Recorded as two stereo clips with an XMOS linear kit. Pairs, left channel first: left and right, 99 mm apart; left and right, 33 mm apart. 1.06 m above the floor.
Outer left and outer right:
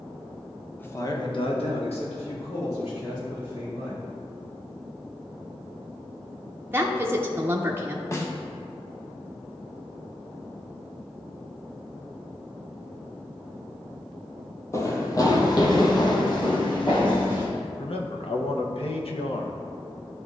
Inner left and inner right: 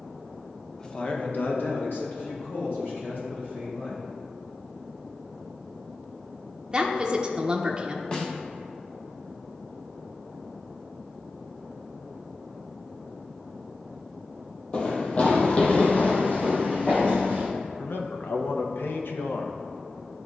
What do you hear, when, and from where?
0.8 s a man speaking: 20° left (ahead or behind), 0.9 m; by 4.0 s 65° left (ahead or behind), 3.5 m
6.7 s a woman speaking: 20° right (ahead or behind), 0.6 m
8.1 s a snare drum: 30° left (ahead or behind), 0.9 m
14.7 s running footsteps: 25° left (ahead or behind), 1.1 m; by 17.5 s 50° left (ahead or behind), 2.5 m
17.8 s a man speaking: 65° left (ahead or behind), 0.8 m